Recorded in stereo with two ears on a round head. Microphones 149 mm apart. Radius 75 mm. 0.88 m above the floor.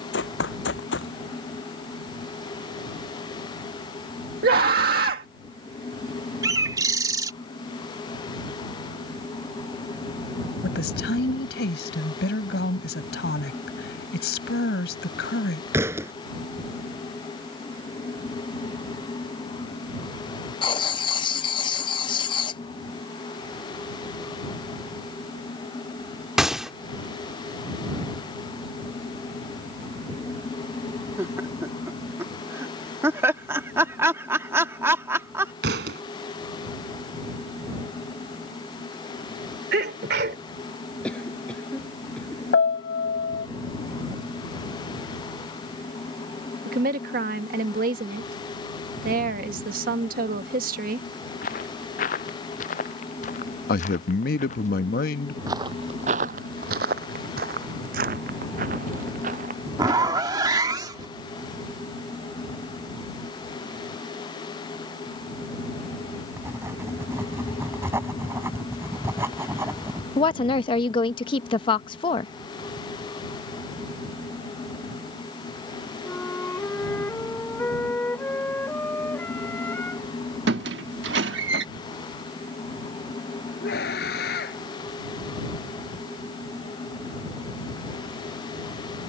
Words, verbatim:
With this tiny taste of bitter gum as a tonic, it spurs the courage. Commit a crime and emblazon it. There is the sum total of history. I have made up my mind. What on earth are you going to keep the fox for?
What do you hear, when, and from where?
0.1 s running footsteps: 80° left
4.4 s a scream: 60° right (ahead or behind)
6.4 s a bird: 25° right (ahead or behind)
10.6 s a woman speaking: 70° left (ahead or behind)
15.7 s a thud: 15° right (ahead or behind)
20.6 s writing: 30° left (ahead or behind)
26.4 s a gunshot: 5° right (ahead or behind)
31.2 s laughter: 15° right (ahead or behind)
35.6 s a thud: 70° right (ahead or behind)
39.7 s a sneeze: 65° right (ahead or behind)
41.0 s a cough: 5° left (ahead or behind)
42.5 s a piano: 80° left
46.6 s a woman speaking: 55° right (ahead or behind)
51.4 s footsteps: 50° left (ahead or behind); by 54.7 s 45° left (ahead or behind)
53.7 s a man speaking: 55° left (ahead or behind)
55.5 s footsteps: 20° right (ahead or behind); by 60.8 s 45° right (ahead or behind)
59.8 s a zipper: 25° right (ahead or behind)
66.4 s writing: 15° right (ahead or behind)
70.2 s a woman speaking: 30° left (ahead or behind)
76.0 s a flute: 10° left (ahead or behind)
80.5 s a squeak: 75° right (ahead or behind)
83.6 s a scream: 65° left (ahead or behind)